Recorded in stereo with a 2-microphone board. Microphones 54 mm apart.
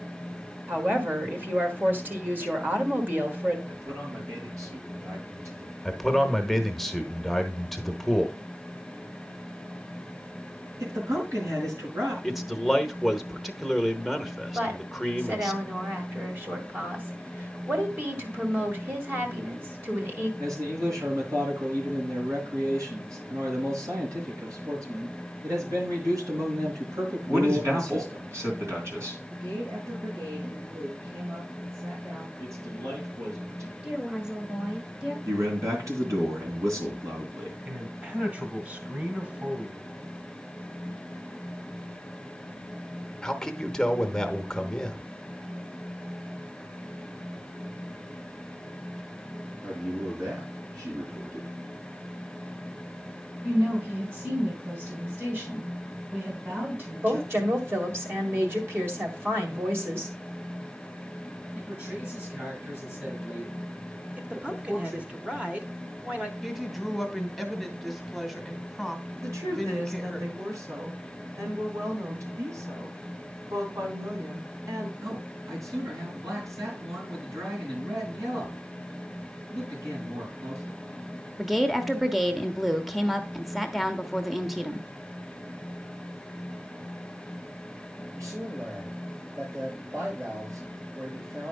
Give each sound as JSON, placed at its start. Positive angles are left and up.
{"t": 0.7, "sound": "a woman speaking", "side_deg": -35, "distance_m": 1.6}
{"t": 3.7, "sound": "a man speaking", "side_deg": -65, "distance_m": 5.5}
{"t": 5.8, "sound": "a man speaking", "side_deg": 5, "distance_m": 0.9}
{"t": 10.8, "sound": "a man speaking", "side_deg": -75, "distance_m": 4.0}
{"t": 12.2, "sound": "a man speaking", "side_deg": 0, "distance_m": 0.9}
{"t": 14.6, "sound": "a woman speaking", "side_deg": -40, "distance_m": 2.0}
{"t": 20.4, "sound": "a man speaking", "side_deg": -75, "distance_m": 4.0}
{"t": 27.3, "sound": "a man speaking", "side_deg": -55, "distance_m": 2.5}
{"t": 29.3, "sound": "a woman speaking", "side_deg": -80, "distance_m": 5.0}
{"t": 32.4, "sound": "a man speaking", "side_deg": -65, "distance_m": 6.5}
{"t": 33.8, "sound": "a woman speaking", "side_deg": -15, "distance_m": 2.5}
{"t": 35.2, "sound": "a man speaking", "side_deg": -75, "distance_m": 3.0}
{"t": 37.6, "sound": "a man speaking", "side_deg": -30, "distance_m": 1.9}
{"t": 43.2, "sound": "a man speaking", "side_deg": 15, "distance_m": 0.8}
{"t": 49.6, "sound": "a man speaking", "side_deg": -70, "distance_m": 4.5}
{"t": 53.4, "sound": "a woman speaking", "side_deg": -45, "distance_m": 3.5}
{"t": 57.0, "sound": "a woman speaking", "side_deg": -45, "distance_m": 2.0}
{"t": 61.5, "sound": "a man speaking", "side_deg": -40, "distance_m": 4.5}
{"t": 64.2, "sound": "a man speaking", "side_deg": -25, "distance_m": 1.1}
{"t": 66.4, "sound": "a woman speaking", "side_deg": 0, "distance_m": 1.3}
{"t": 69.2, "sound": "a woman speaking", "side_deg": -70, "distance_m": 2.5}
{"t": 75.0, "sound": "a man speaking", "side_deg": -75, "distance_m": 6.0}
{"t": 81.4, "sound": "a woman speaking", "side_deg": 0, "distance_m": 0.8}
{"t": 88.1, "sound": "a man speaking", "side_deg": -75, "distance_m": 6.0}